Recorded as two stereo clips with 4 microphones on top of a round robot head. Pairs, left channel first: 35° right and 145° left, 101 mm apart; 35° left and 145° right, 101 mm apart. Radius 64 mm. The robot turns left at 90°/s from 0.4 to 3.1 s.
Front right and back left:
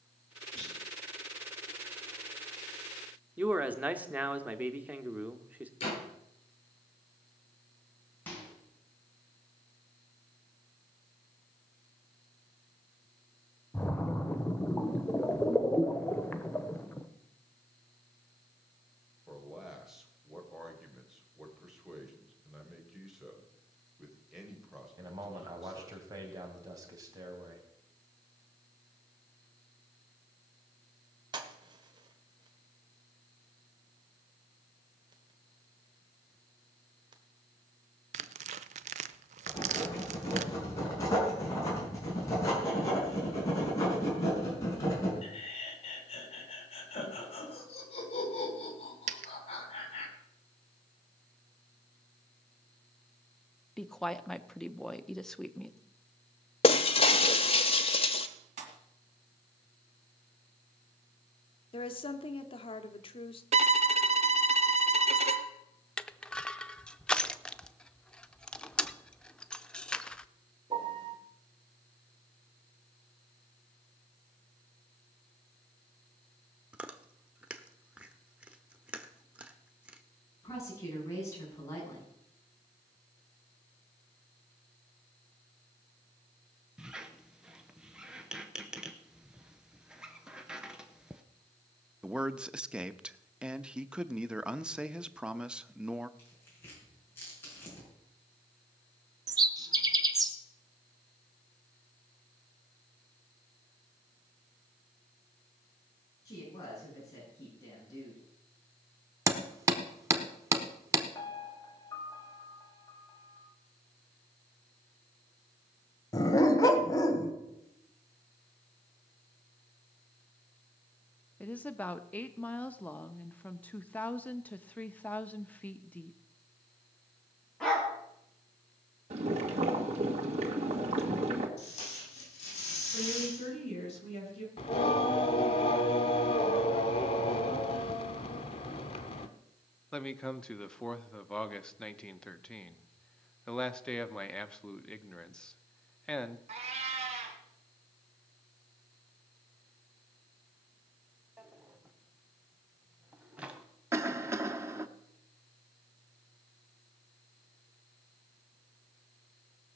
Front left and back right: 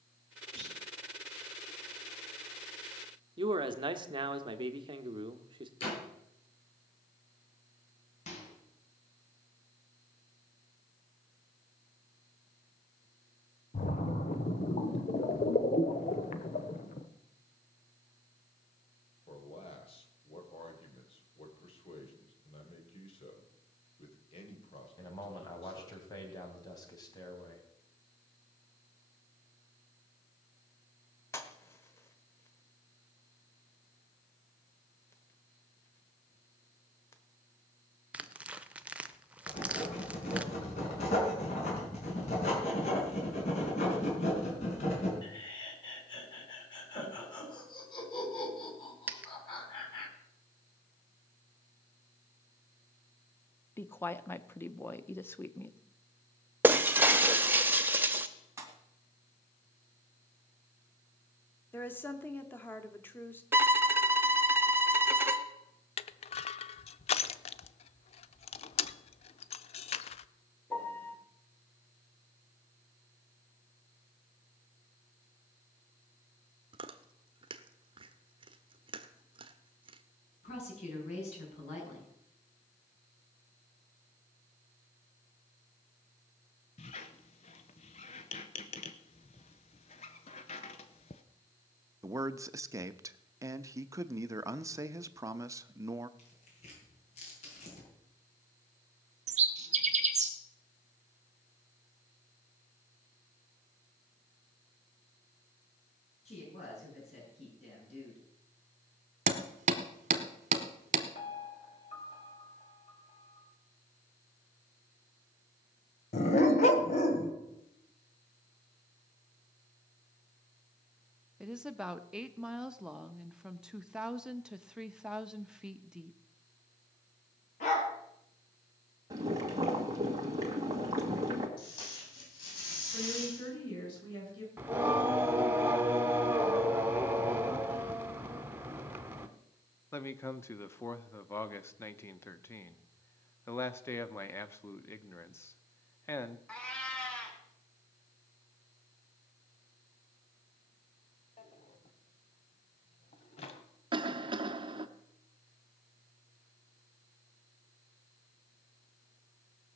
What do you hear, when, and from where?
0.6 s a clunk: 115° right, 9.5 m; by 0.8 s 135° right, 9.5 m
3.4 s a man speaking: 145° right, 1.1 m
5.8 s a door slam: straight ahead, 8 m
8.3 s a microwave: 40° left, 3.5 m
13.7 s a splash: 40° left, 1.0 m
19.3 s a man speaking: 60° left, 2.5 m
25.0 s a man speaking: 90° left, 3 m
31.3 s a pop: 100° left, 1.3 m
38.1 s tearing paper: 135° left, 0.6 m
39.5 s writing: 25° left, 4.5 m
45.2 s laughter: 10° right, 4 m
49.1 s a dropped coin: 140° left, 1.0 m
53.8 s a woman speaking: 40° left, 0.7 m
56.6 s breaking glass: 70° right, 0.6 m
58.6 s a pop: 150° left, 2 m
61.7 s a woman speaking: 35° right, 1.3 m
63.5 s a violin: 145° left, 0.6 m
66.0 s crushing: 45° left, 0.5 m
70.7 s a piano: 105° left, 2.5 m
76.7 s chewing: 140° right, 1.1 m
80.4 s a woman speaking: 25° left, 6.5 m
86.8 s a squeak: 60° left, 0.8 m
92.0 s a man speaking: 145° right, 0.7 m
96.2 s tearing paper: 30° left, 5.5 m
99.3 s a bird: 160° right, 0.9 m
106.2 s a woman speaking: 20° left, 6.5 m
109.3 s hammering: 155° right, 1.0 m
111.2 s a piano: 25° left, 3.5 m
116.1 s a dog barking: 25° left, 1.5 m
121.4 s a woman speaking: 80° right, 0.6 m
127.6 s a dog barking: 45° left, 3.5 m
129.1 s boiling: 155° left, 2.5 m
131.6 s tape being pulled: 10° right, 8.5 m
132.9 s a woman speaking: 10° right, 6 m
134.6 s singing: 70° right, 0.8 m
139.9 s a man speaking: 35° left, 0.7 m
146.5 s a cat meowing: 115° left, 1.8 m
151.4 s a drawer: 65° left, 1.2 m
153.9 s a cough: 160° right, 1.0 m